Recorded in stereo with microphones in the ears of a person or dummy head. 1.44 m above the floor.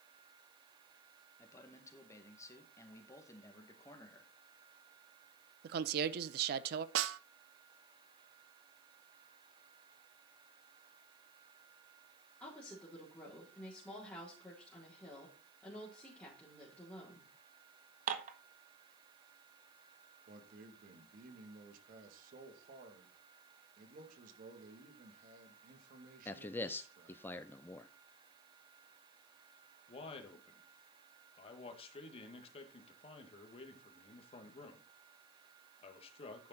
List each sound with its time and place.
1.4 s a man speaking: 20° left (ahead or behind), 2 m
5.6 s a woman speaking: 60° right (ahead or behind), 0.9 m
7.0 s a snare drum: 85° right, 0.7 m
12.4 s a woman speaking: 10° left (ahead or behind), 4 m
18.1 s dishes clattering: 50° right (ahead or behind), 1.3 m
20.3 s a man speaking: 50° right (ahead or behind), 2.5 m
26.2 s a man speaking: 15° left (ahead or behind), 0.5 m
29.9 s a man speaking: 35° left (ahead or behind), 1.9 m